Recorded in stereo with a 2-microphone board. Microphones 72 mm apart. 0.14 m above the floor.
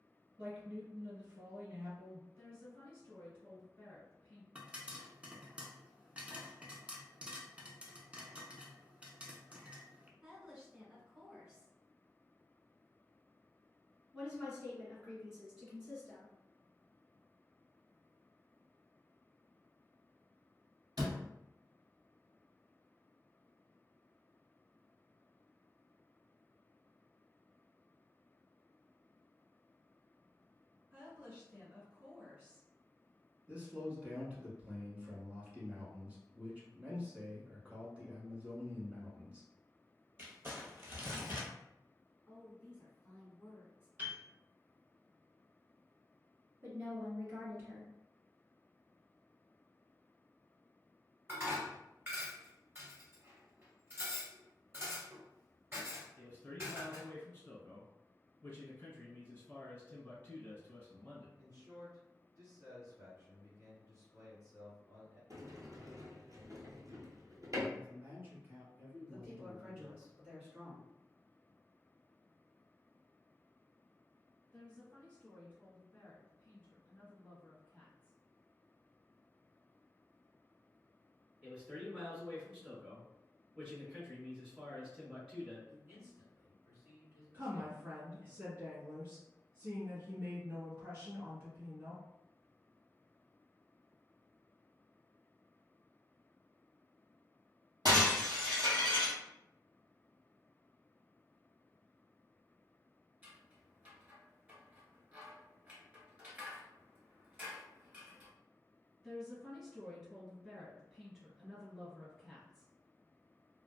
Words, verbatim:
Like Newton and the falling apple. There's a funny story told about paintball. Publish them, of course. What is my statement of grievances to consist of? Publish them, of course. This flows down to the plain from lofty mountains, which men say are called the Amazonian mountains. Oh, these are fine words. But no one regarded her. It is thirty miles away from Stokoe, which in the country means as far as Timbuktu does to us in London. In short, dissatisfaction began to display itself on if a man should count every the people are credulous, but they are strong. There is a funny story told of Barrett, the painter, another lover of cats. It was thirty miles away from Stokoe, which in the country means as far as Timbuktu does. Instantly perceived his Come, my friend, said Danglars, seeing that he made no impression on Peppino. There is a funny story told of Barrett, the painter, another lover of cats.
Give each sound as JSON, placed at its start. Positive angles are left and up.
{"t": 0.4, "sound": "a woman speaking", "side_deg": -30, "distance_m": 1.7}
{"t": 2.4, "sound": "a woman speaking", "side_deg": 25, "distance_m": 1.1}
{"t": 4.5, "sound": "a pop", "side_deg": -20, "distance_m": 0.5}
{"t": 10.2, "sound": "a woman speaking", "side_deg": -10, "distance_m": 1.1}
{"t": 14.1, "sound": "a woman speaking", "side_deg": -10, "distance_m": 1.4}
{"t": 21.0, "sound": "a door slam", "side_deg": -60, "distance_m": 1.6}
{"t": 30.9, "sound": "a woman speaking", "side_deg": -25, "distance_m": 1.2}
{"t": 33.5, "sound": "a man speaking", "side_deg": -15, "distance_m": 1.1}
{"t": 40.2, "sound": "crumpling", "side_deg": -30, "distance_m": 0.8}
{"t": 42.3, "sound": "a woman speaking", "side_deg": 25, "distance_m": 1.3}
{"t": 44.0, "sound": "a piano", "side_deg": -20, "distance_m": 0.7}
{"t": 46.6, "sound": "a woman speaking", "side_deg": -35, "distance_m": 1.3}
{"t": 51.3, "sound": "dishes clattering", "side_deg": -35, "distance_m": 1.3}
{"t": 56.2, "sound": "a man speaking", "side_deg": 25, "distance_m": 1.3}
{"t": 61.4, "sound": "a man speaking", "side_deg": -40, "distance_m": 1.9}
{"t": 65.3, "sound": "a sliding door", "side_deg": -50, "distance_m": 0.7}
{"t": 67.7, "sound": "a man speaking", "side_deg": -30, "distance_m": 1.4}
{"t": 69.1, "sound": "a man speaking", "side_deg": -20, "distance_m": 1.5}
{"t": 74.5, "sound": "a woman speaking", "side_deg": 25, "distance_m": 1.6}
{"t": 81.4, "sound": "a man speaking", "side_deg": -10, "distance_m": 1.6}
{"t": 85.7, "sound": "a man speaking", "side_deg": -35, "distance_m": 2.0}
{"t": 87.3, "sound": "a woman speaking", "side_deg": -30, "distance_m": 1.2}
{"t": 97.8, "sound": "breaking glass", "side_deg": -70, "distance_m": 1.4}
{"t": 103.2, "sound": "scissors", "side_deg": -25, "distance_m": 1.0}
{"t": 109.0, "sound": "a woman speaking", "side_deg": 0, "distance_m": 1.7}